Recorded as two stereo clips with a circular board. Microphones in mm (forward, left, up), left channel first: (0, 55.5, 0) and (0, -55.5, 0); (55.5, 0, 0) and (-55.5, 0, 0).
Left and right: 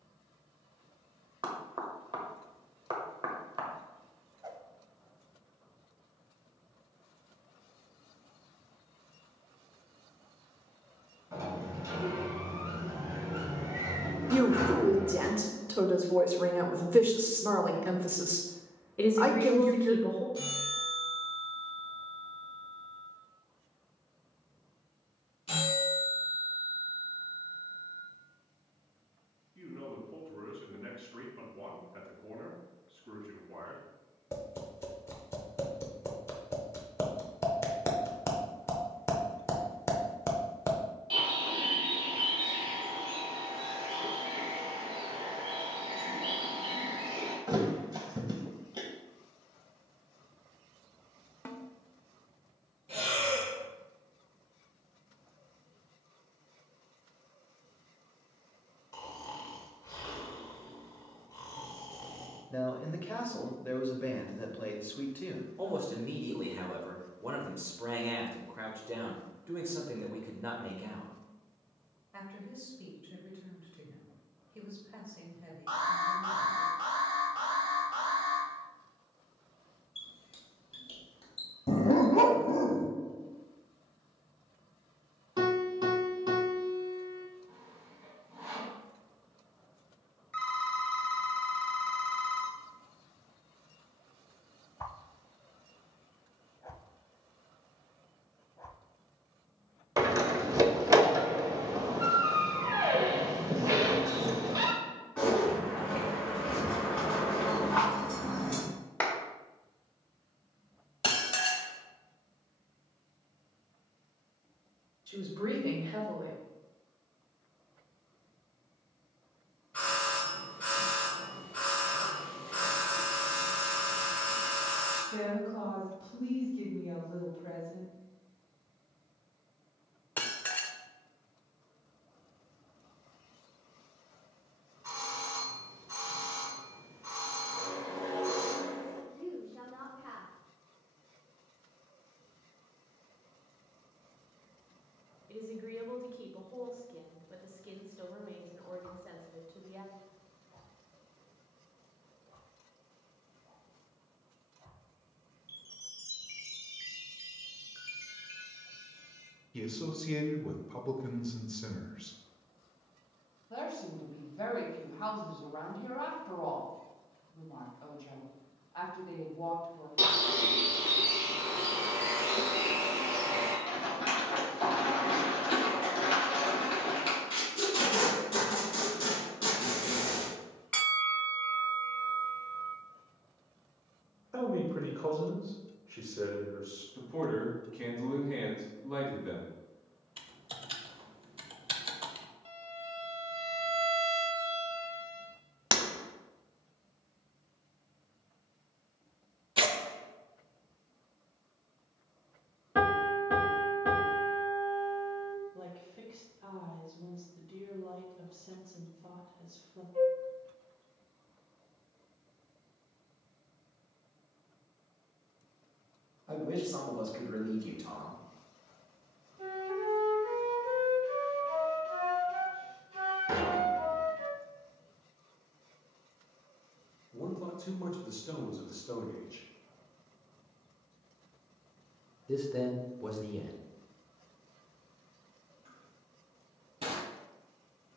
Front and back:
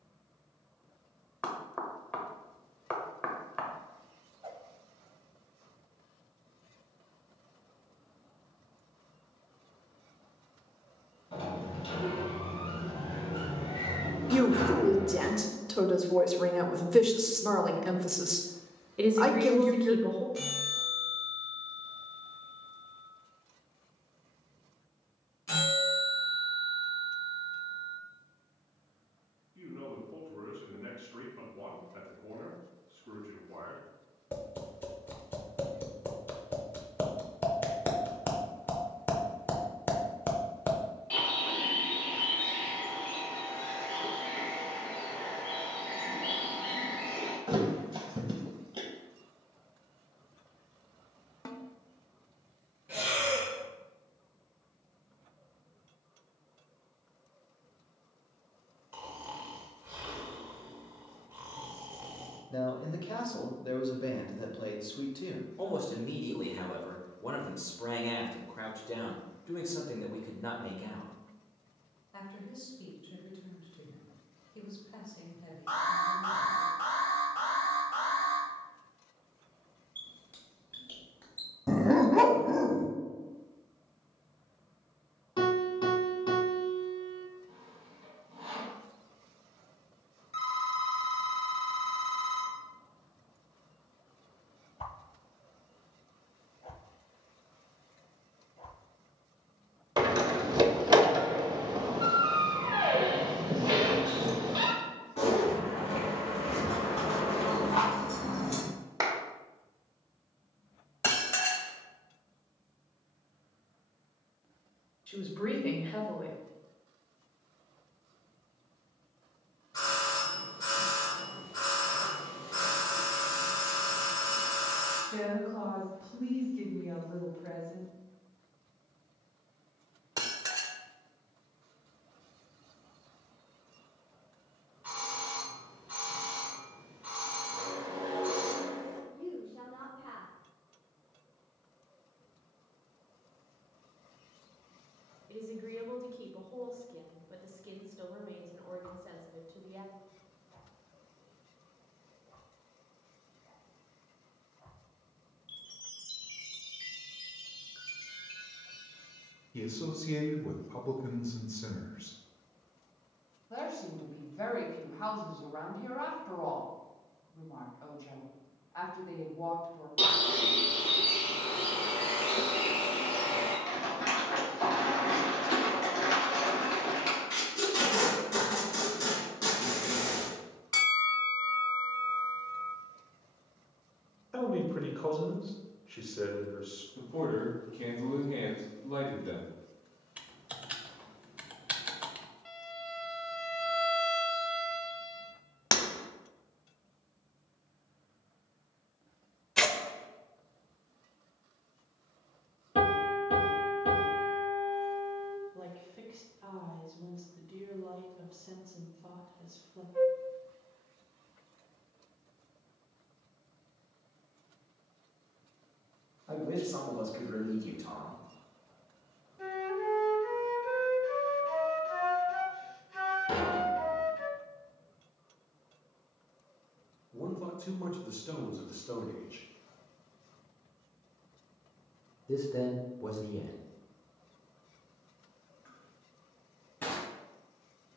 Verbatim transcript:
You fool, Dent! Toto's voice rang out with vicious, snarling emphasis. It is agreeable to keep a hold. You know the poulterer's in the next street but one, at the corner? Scrooge inquired. Now, in the castle, there was a band that played sweet tune. Almost immediately, however, one of them sprang aft and crouched down, doing something that we could not make out. After his speech had returned to him, he was passing heavy and She was breathing heavily. Santa Claus, please give me a little present. You shall not pass. It is agreeable to keep a whole skin, but the skin still remains an organ sensitive to the act. He associated with publicans and sinners. There seem to be very few houses around here after all, remarked Ojo, after they had walked for a How many pretty cousins, she said in her... The porter, candle in hand, lighted them. Like fixed eyes whence the dear light of sense and thought has flown. I wish some of us could relieve you, Tom. One thought too much of the stones of the Stone Age. This, then, was the end.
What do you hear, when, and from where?
1.4 s knocking: 75° right, 1.1 m
4.4 s a whoosh: 145° right, 0.7 m
11.3 s a sliding door: 30° right, 2.5 m
14.3 s a woman speaking: 105° right, 0.8 m
19.0 s a woman speaking: 120° left, 0.9 m
20.3 s a bell: 90° left, 1.7 m
25.5 s a bell: 60° left, 3 m
29.6 s a man speaking: 120° right, 3 m
34.3 s tapping: 50° left, 0.8 m
41.1 s a bird: 75° right, 1.8 m
47.5 s a thud: 140° right, 1.1 m
51.5 s a snare drum: 30° left, 0.6 m
52.9 s breathing: 105° right, 2.5 m
58.9 s snoring: 125° left, 1.6 m
62.5 s a man speaking: 20° left, 1.2 m
65.6 s a man speaking: 40° right, 1.3 m
72.1 s a woman speaking: 25° right, 1.9 m
75.7 s an alarm: 65° right, 1.6 m
80.0 s a squeak: 70° left, 2 m
81.7 s a dog barking: 95° left, 0.8 m
85.4 s a piano: 45° right, 1.2 m
87.5 s sawing: 155° right, 2.5 m
90.3 s a phone ringing: 15° left, 1.0 m
94.8 s a whoosh: 30° left, 0.5 m
100.0 s a door slam: 140° right, 0.9 m
105.2 s a zipper: 10° left, 3 m
109.0 s a clap: 155° left, 1.3 m
111.0 s dishes clattering: 65° left, 1.2 m
115.1 s a woman speaking: 75° right, 1.6 m
119.7 s a doorbell: 20° left, 2.5 m
125.1 s a woman speaking: 60° left, 2 m
130.2 s dishes clattering: 155° left, 0.6 m
134.8 s a doorbell: 120° right, 1.5 m
137.6 s a whoosh: 140° left, 1.2 m
139.1 s a woman speaking: 10° right, 1.7 m
145.3 s a woman speaking: 145° right, 1.2 m
148.8 s a whoosh: 80° right, 2 m
155.5 s a chime: 35° right, 0.8 m
159.5 s a man speaking: 10° left, 1.0 m
163.5 s a woman speaking: 50° left, 1.7 m
170.0 s a bird: 25° right, 1.8 m
173.7 s a rattle: 55° left, 3 m
177.3 s tape being pulled: 50° left, 3 m
180.7 s a bell: 20° left, 0.9 m
184.3 s a man speaking: 85° right, 1.3 m
186.9 s a man speaking: 5° right, 2.5 m
190.2 s typing on a keyboard: 105° right, 0.7 m
192.4 s a violin: 85° right, 0.7 m
195.7 s breaking glass: 50° right, 1.0 m
199.6 s tearing paper: 85° right, 0.6 m
202.8 s a piano: 20° right, 2 m
205.5 s a woman speaking: 105° right, 3 m
209.9 s a flute: 105° right, 1.7 m
216.3 s a man speaking: 130° right, 2.5 m
219.4 s a flute: 90° right, 1.1 m
223.3 s dishes clattering: 30° right, 1.9 m
227.1 s a man speaking: 60° left, 1.4 m
232.3 s a man speaking: 5° left, 1.1 m
235.7 s crushing: 70° right, 1.6 m